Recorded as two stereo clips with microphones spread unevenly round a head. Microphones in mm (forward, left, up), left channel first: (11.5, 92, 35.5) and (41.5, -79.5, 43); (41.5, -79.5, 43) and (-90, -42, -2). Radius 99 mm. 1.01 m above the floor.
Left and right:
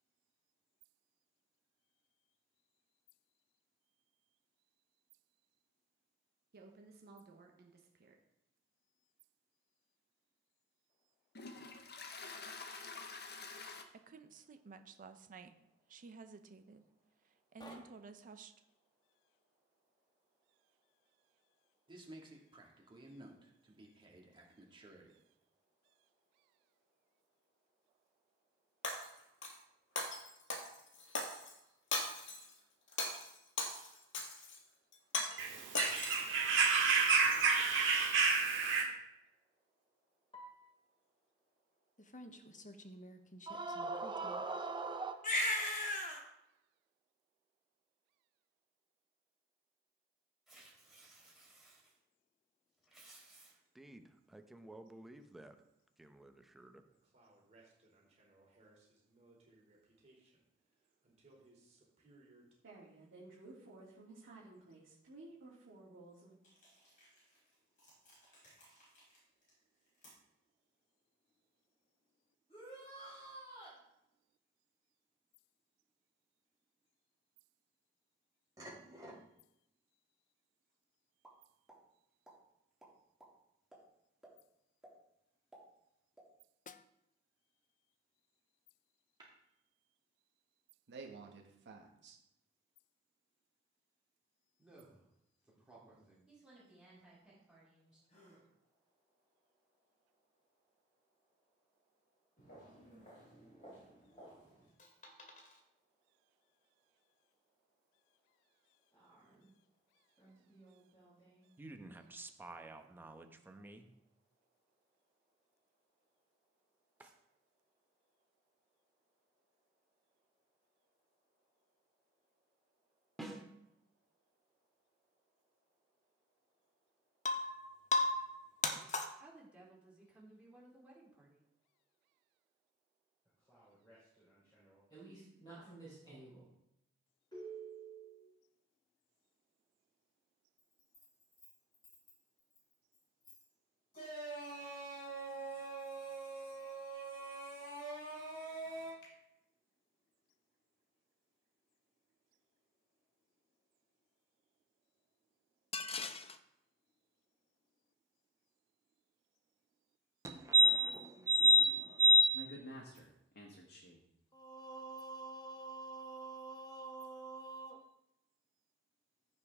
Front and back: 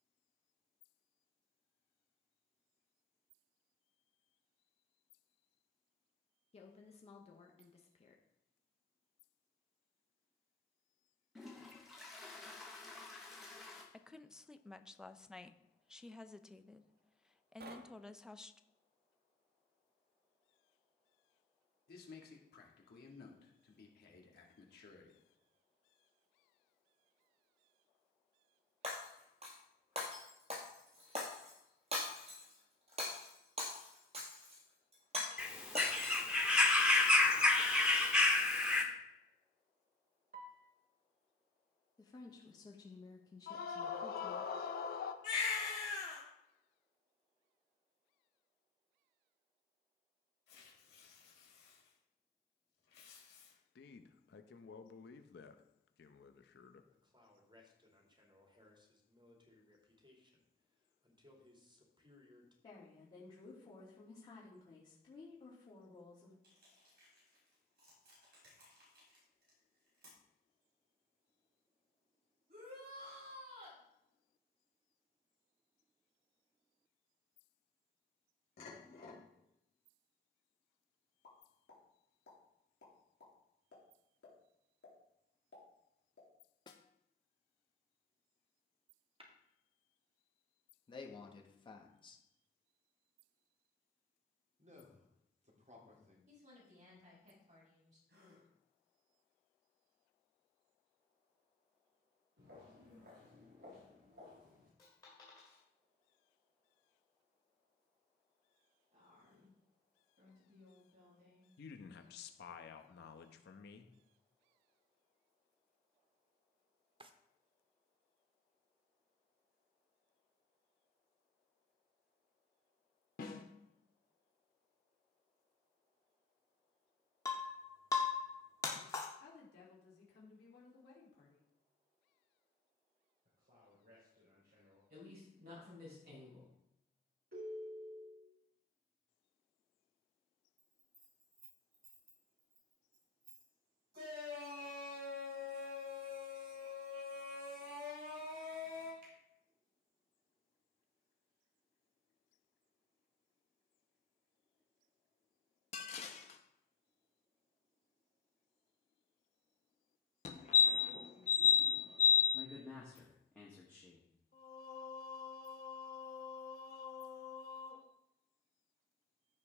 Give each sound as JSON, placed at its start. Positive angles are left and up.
{"t": 6.5, "sound": "a woman speaking", "azimuth_deg": -65, "distance_m": 1.2}
{"t": 11.3, "sound": "a toilet flushing", "azimuth_deg": 85, "distance_m": 0.9}
{"t": 13.9, "sound": "a woman speaking", "azimuth_deg": -120, "distance_m": 0.8}
{"t": 17.6, "sound": "knocking", "azimuth_deg": 170, "distance_m": 0.8}
{"t": 21.9, "sound": "a man speaking", "azimuth_deg": -15, "distance_m": 2.0}
{"t": 28.8, "sound": "breaking glass", "azimuth_deg": 95, "distance_m": 1.8}
{"t": 35.4, "sound": "a bird", "azimuth_deg": -110, "distance_m": 1.7}
{"t": 40.3, "sound": "a piano", "azimuth_deg": 155, "distance_m": 0.8}
{"t": 42.0, "sound": "a woman speaking", "azimuth_deg": 60, "distance_m": 0.9}
{"t": 43.5, "sound": "a scream", "azimuth_deg": -20, "distance_m": 1.1}
{"t": 45.2, "sound": "a baby crying", "azimuth_deg": 55, "distance_m": 1.6}
{"t": 50.5, "sound": "tearing paper", "azimuth_deg": 10, "distance_m": 3.5}
{"t": 53.8, "sound": "a man speaking", "azimuth_deg": 10, "distance_m": 0.8}
{"t": 56.9, "sound": "a man speaking", "azimuth_deg": -140, "distance_m": 3.0}
{"t": 62.6, "sound": "a woman speaking", "azimuth_deg": -70, "distance_m": 3.0}
{"t": 66.4, "sound": "crushing", "azimuth_deg": 150, "distance_m": 5.0}
{"t": 72.5, "sound": "a shout", "azimuth_deg": 160, "distance_m": 6.0}
{"t": 78.6, "sound": "dishes clattering", "azimuth_deg": -10, "distance_m": 4.0}
{"t": 81.2, "sound": "a pop", "azimuth_deg": 5, "distance_m": 2.5}
{"t": 86.7, "sound": "a snare drum", "azimuth_deg": 55, "distance_m": 0.5}
{"t": 89.2, "sound": "tapping", "azimuth_deg": -150, "distance_m": 2.0}
{"t": 90.9, "sound": "a man speaking", "azimuth_deg": -75, "distance_m": 1.8}
{"t": 94.6, "sound": "a man speaking", "azimuth_deg": -165, "distance_m": 3.0}
{"t": 96.3, "sound": "a woman speaking", "azimuth_deg": -170, "distance_m": 6.0}
{"t": 98.1, "sound": "a gasp", "azimuth_deg": 160, "distance_m": 2.5}
{"t": 102.4, "sound": "footsteps", "azimuth_deg": 150, "distance_m": 5.0}
{"t": 104.8, "sound": "a dropped coin", "azimuth_deg": 55, "distance_m": 1.9}
{"t": 108.9, "sound": "a woman speaking", "azimuth_deg": 170, "distance_m": 6.0}
{"t": 111.6, "sound": "a man speaking", "azimuth_deg": 0, "distance_m": 1.0}
{"t": 117.0, "sound": "a drawer", "azimuth_deg": -150, "distance_m": 0.7}
{"t": 123.2, "sound": "a snare drum", "azimuth_deg": 10, "distance_m": 1.3}
{"t": 127.2, "sound": "breaking glass", "azimuth_deg": 50, "distance_m": 0.9}
{"t": 129.2, "sound": "a woman speaking", "azimuth_deg": 0, "distance_m": 3.5}
{"t": 133.2, "sound": "a man speaking", "azimuth_deg": 180, "distance_m": 3.5}
{"t": 134.9, "sound": "a man speaking", "azimuth_deg": 170, "distance_m": 5.0}
{"t": 137.3, "sound": "a ringtone", "azimuth_deg": 170, "distance_m": 4.0}
{"t": 140.6, "sound": "a bell", "azimuth_deg": 160, "distance_m": 2.5}
{"t": 143.9, "sound": "a shout", "azimuth_deg": 150, "distance_m": 6.0}
{"t": 149.0, "sound": "a finger snap", "azimuth_deg": 130, "distance_m": 2.5}
{"t": 155.7, "sound": "dishes clattering", "azimuth_deg": 40, "distance_m": 0.5}
{"t": 160.2, "sound": "a fire alarm", "azimuth_deg": -20, "distance_m": 1.2}
{"t": 162.3, "sound": "a man speaking", "azimuth_deg": 70, "distance_m": 1.4}
{"t": 164.3, "sound": "singing", "azimuth_deg": 30, "distance_m": 1.0}